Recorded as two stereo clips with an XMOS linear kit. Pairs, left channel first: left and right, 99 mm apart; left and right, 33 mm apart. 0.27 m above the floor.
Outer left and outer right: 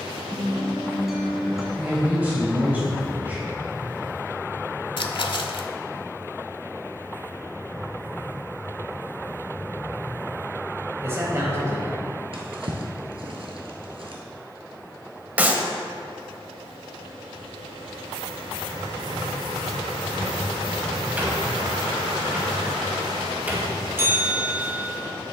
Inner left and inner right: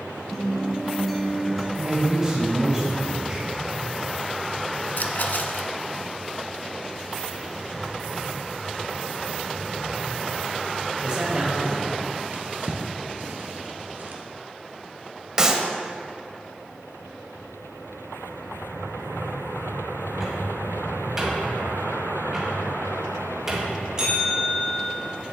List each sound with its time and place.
0.3 s a guitar: 5° right (ahead or behind), 1.5 m
1.8 s a man speaking: 20° right (ahead or behind), 1.5 m
5.0 s a splash: 60° left (ahead or behind), 0.6 m
11.0 s a man speaking: 30° right (ahead or behind), 1.5 m
12.3 s a drawer: 70° right (ahead or behind), 1.3 m
15.4 s a clap: 20° right (ahead or behind), 0.7 m
20.1 s a cupboard door: 20° right (ahead or behind), 1.8 m
24.0 s a bell: 25° right (ahead or behind), 2 m